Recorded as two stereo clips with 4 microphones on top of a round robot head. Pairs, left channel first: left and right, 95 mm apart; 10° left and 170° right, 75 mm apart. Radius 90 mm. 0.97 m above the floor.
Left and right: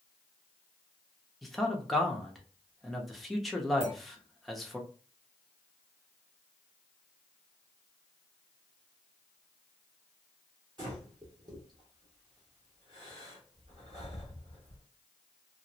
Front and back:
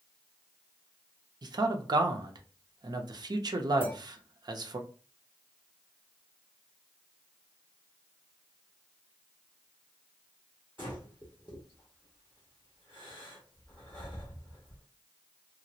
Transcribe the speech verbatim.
He thought of God and of the future life as for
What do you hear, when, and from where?
1.4 s a man speaking: straight behind, 0.5 m
3.8 s a clink: 100° right, 1.2 m
10.8 s breathing: 60° right, 0.7 m